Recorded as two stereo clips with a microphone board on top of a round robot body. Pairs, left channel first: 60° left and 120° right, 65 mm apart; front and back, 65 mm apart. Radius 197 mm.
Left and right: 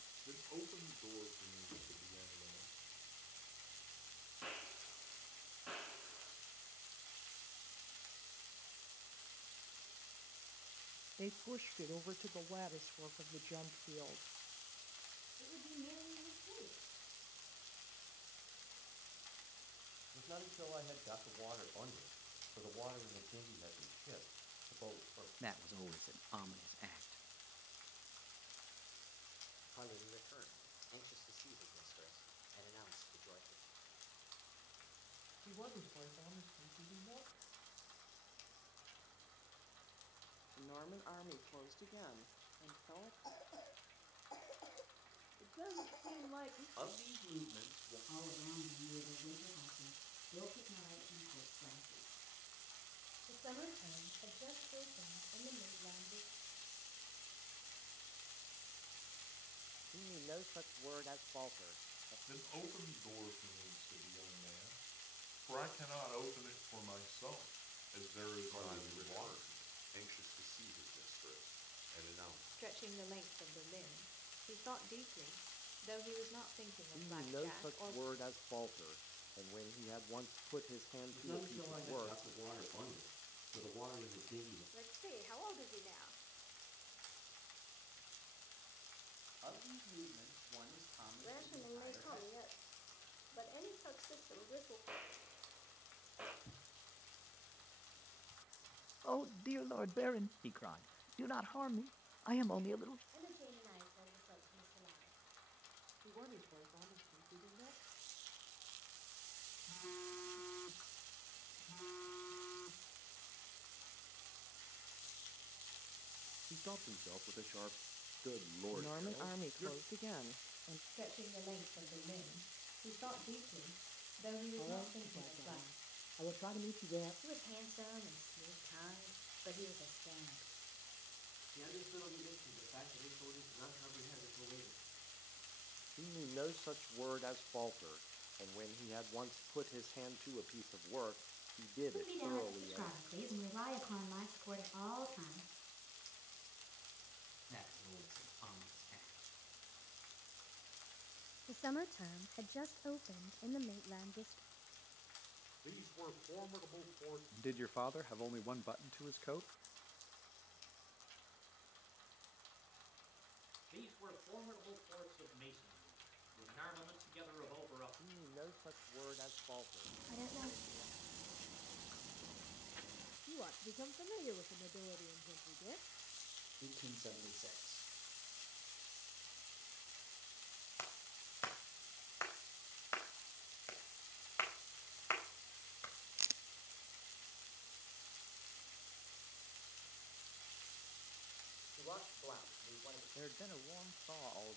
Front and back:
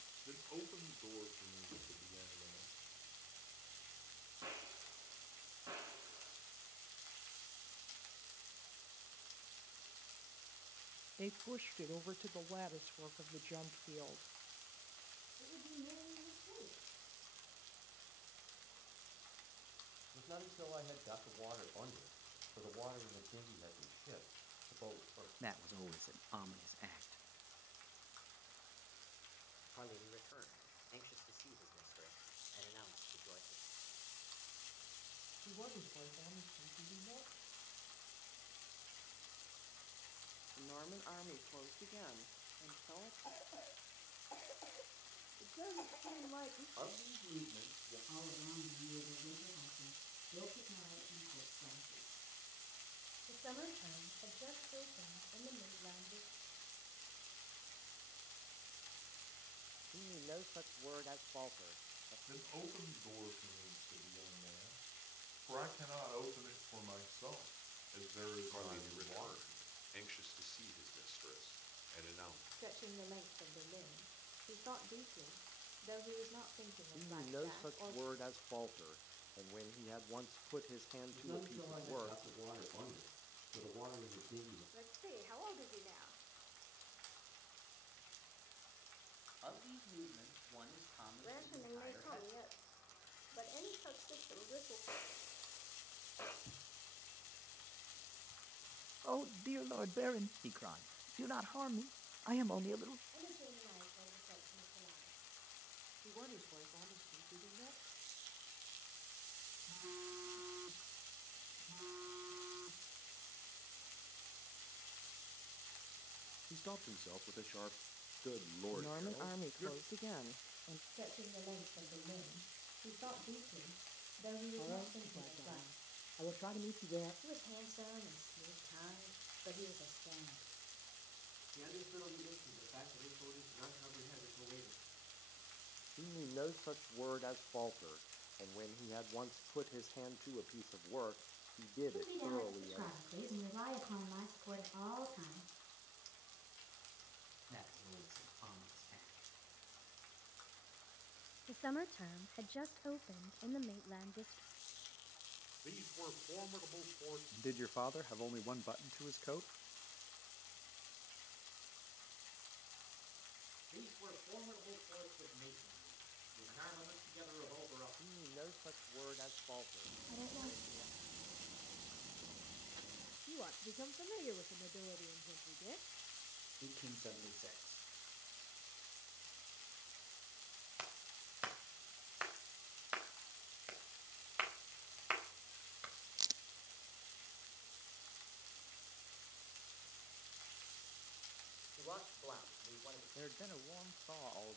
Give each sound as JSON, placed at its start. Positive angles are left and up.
{"t": 0.2, "sound": "a man speaking", "azimuth_deg": -115, "distance_m": 2.5}
{"t": 1.7, "sound": "a pop", "azimuth_deg": 135, "distance_m": 9.0}
{"t": 4.4, "sound": "a gunshot", "azimuth_deg": 150, "distance_m": 8.0}
{"t": 11.2, "sound": "a woman speaking", "azimuth_deg": -135, "distance_m": 1.1}
{"t": 15.4, "sound": "a woman speaking", "azimuth_deg": 175, "distance_m": 7.5}
{"t": 20.1, "sound": "a man speaking", "azimuth_deg": -155, "distance_m": 3.5}
{"t": 25.4, "sound": "a man speaking", "azimuth_deg": -160, "distance_m": 0.9}
{"t": 29.7, "sound": "a man speaking", "azimuth_deg": 50, "distance_m": 2.5}
{"t": 35.5, "sound": "a woman speaking", "azimuth_deg": 5, "distance_m": 5.0}
{"t": 40.6, "sound": "a woman speaking", "azimuth_deg": 50, "distance_m": 1.9}
{"t": 43.2, "sound": "a cough", "azimuth_deg": 50, "distance_m": 3.5}
{"t": 45.4, "sound": "a woman speaking", "azimuth_deg": -35, "distance_m": 2.0}
{"t": 46.8, "sound": "a man speaking", "azimuth_deg": 165, "distance_m": 4.0}
{"t": 48.1, "sound": "a woman speaking", "azimuth_deg": 110, "distance_m": 7.0}
{"t": 53.3, "sound": "a woman speaking", "azimuth_deg": -110, "distance_m": 4.0}
{"t": 59.9, "sound": "a man speaking", "azimuth_deg": -165, "distance_m": 0.8}
{"t": 62.3, "sound": "a man speaking", "azimuth_deg": 135, "distance_m": 4.5}
{"t": 68.5, "sound": "a man speaking", "azimuth_deg": -85, "distance_m": 3.0}
{"t": 72.5, "sound": "a woman speaking", "azimuth_deg": 155, "distance_m": 2.5}
{"t": 76.9, "sound": "a man speaking", "azimuth_deg": 85, "distance_m": 0.9}
{"t": 81.1, "sound": "a man speaking", "azimuth_deg": 150, "distance_m": 8.0}
{"t": 84.7, "sound": "a woman speaking", "azimuth_deg": 130, "distance_m": 3.0}
{"t": 89.4, "sound": "a man speaking", "azimuth_deg": -110, "distance_m": 4.0}
{"t": 91.2, "sound": "a woman speaking", "azimuth_deg": 35, "distance_m": 3.0}
{"t": 94.9, "sound": "a gunshot", "azimuth_deg": -50, "distance_m": 4.0}
{"t": 96.5, "sound": "tearing paper", "azimuth_deg": 15, "distance_m": 3.0}
{"t": 99.0, "sound": "a man speaking", "azimuth_deg": 125, "distance_m": 0.7}
{"t": 103.1, "sound": "a woman speaking", "azimuth_deg": -170, "distance_m": 3.5}
{"t": 106.0, "sound": "a woman speaking", "azimuth_deg": -95, "distance_m": 3.0}
{"t": 109.7, "sound": "a phone buzzing", "azimuth_deg": 125, "distance_m": 0.6}
{"t": 116.5, "sound": "a man speaking", "azimuth_deg": -70, "distance_m": 1.2}
{"t": 118.7, "sound": "a woman speaking", "azimuth_deg": 15, "distance_m": 0.6}
{"t": 120.9, "sound": "a woman speaking", "azimuth_deg": 155, "distance_m": 3.5}
{"t": 124.6, "sound": "a man speaking", "azimuth_deg": 40, "distance_m": 1.3}
{"t": 127.2, "sound": "a woman speaking", "azimuth_deg": -175, "distance_m": 3.0}
{"t": 131.6, "sound": "a man speaking", "azimuth_deg": 120, "distance_m": 7.5}
{"t": 136.0, "sound": "a man speaking", "azimuth_deg": -25, "distance_m": 1.0}
{"t": 141.9, "sound": "a woman speaking", "azimuth_deg": 165, "distance_m": 9.0}
{"t": 147.5, "sound": "a man speaking", "azimuth_deg": 135, "distance_m": 7.0}
{"t": 151.5, "sound": "a woman speaking", "azimuth_deg": 55, "distance_m": 0.6}
{"t": 155.6, "sound": "a man speaking", "azimuth_deg": 55, "distance_m": 3.5}
{"t": 157.3, "sound": "a man speaking", "azimuth_deg": 15, "distance_m": 0.8}
{"t": 163.7, "sound": "a man speaking", "azimuth_deg": 155, "distance_m": 9.0}
{"t": 168.0, "sound": "a man speaking", "azimuth_deg": -90, "distance_m": 1.2}
{"t": 169.8, "sound": "a child speaking", "azimuth_deg": 180, "distance_m": 0.7}
{"t": 173.3, "sound": "a woman speaking", "azimuth_deg": 45, "distance_m": 0.9}
{"t": 176.6, "sound": "a man speaking", "azimuth_deg": -125, "distance_m": 2.5}
{"t": 180.8, "sound": "a clap", "azimuth_deg": 110, "distance_m": 4.5}
{"t": 186.2, "sound": "a crack", "azimuth_deg": -165, "distance_m": 0.6}
{"t": 191.8, "sound": "a man speaking", "azimuth_deg": 70, "distance_m": 4.0}
{"t": 193.2, "sound": "a man speaking", "azimuth_deg": 45, "distance_m": 1.1}